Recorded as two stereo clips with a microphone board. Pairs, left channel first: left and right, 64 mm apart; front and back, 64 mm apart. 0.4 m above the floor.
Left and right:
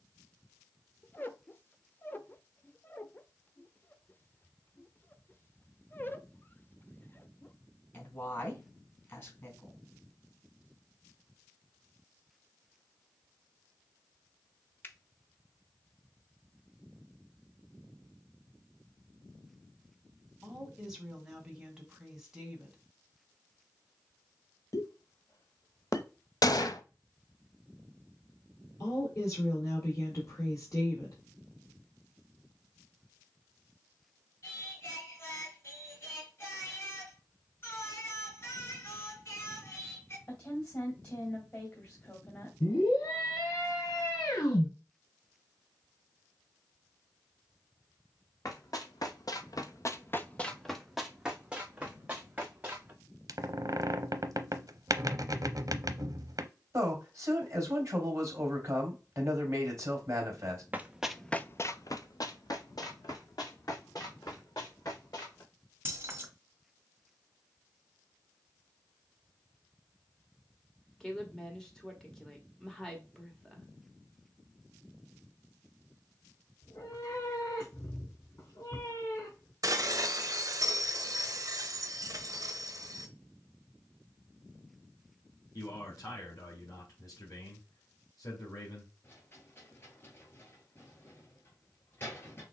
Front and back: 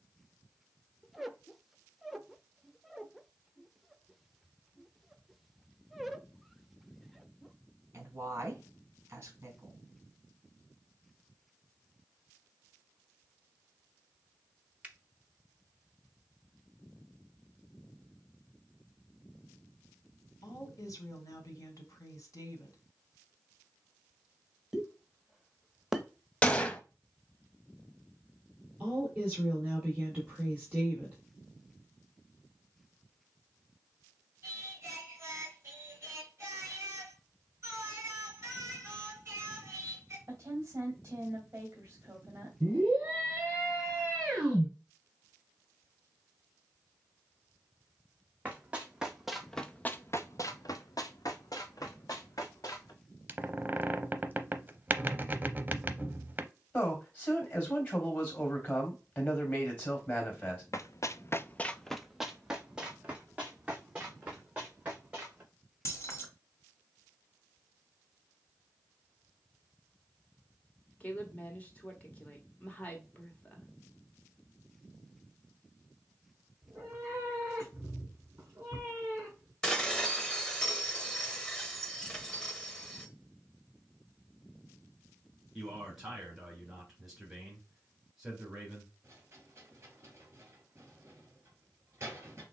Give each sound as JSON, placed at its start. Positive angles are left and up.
{"t": 1.0, "sound": "a squeak", "azimuth_deg": 90, "distance_m": 0.5}
{"t": 7.9, "sound": "a woman speaking", "azimuth_deg": 135, "distance_m": 2.5}
{"t": 14.8, "sound": "a finger snap", "azimuth_deg": 125, "distance_m": 0.9}
{"t": 20.4, "sound": "a woman speaking", "azimuth_deg": -10, "distance_m": 1.7}
{"t": 24.7, "sound": "a pop", "azimuth_deg": 95, "distance_m": 0.8}
{"t": 26.4, "sound": "a gunshot", "azimuth_deg": 70, "distance_m": 0.7}
{"t": 28.8, "sound": "a woman speaking", "azimuth_deg": 110, "distance_m": 2.0}
{"t": 34.4, "sound": "singing", "azimuth_deg": 135, "distance_m": 3.0}
{"t": 40.3, "sound": "a woman speaking", "azimuth_deg": 130, "distance_m": 1.9}
{"t": 42.6, "sound": "a scream", "azimuth_deg": 115, "distance_m": 3.0}
{"t": 48.5, "sound": "running footsteps", "azimuth_deg": 115, "distance_m": 1.3}
{"t": 53.3, "sound": "a squeak", "azimuth_deg": -120, "distance_m": 0.6}
{"t": 56.7, "sound": "a man speaking", "azimuth_deg": -55, "distance_m": 2.5}
{"t": 60.7, "sound": "running footsteps", "azimuth_deg": -30, "distance_m": 0.7}
{"t": 65.8, "sound": "keys jangling", "azimuth_deg": -40, "distance_m": 1.4}
{"t": 71.0, "sound": "a woman speaking", "azimuth_deg": 20, "distance_m": 1.5}
{"t": 76.6, "sound": "a cat meowing", "azimuth_deg": 130, "distance_m": 3.5}
{"t": 79.6, "sound": "dishes clattering", "azimuth_deg": -75, "distance_m": 1.0}
{"t": 85.5, "sound": "a man speaking", "azimuth_deg": 100, "distance_m": 3.0}
{"t": 89.0, "sound": "a rattle", "azimuth_deg": 135, "distance_m": 3.0}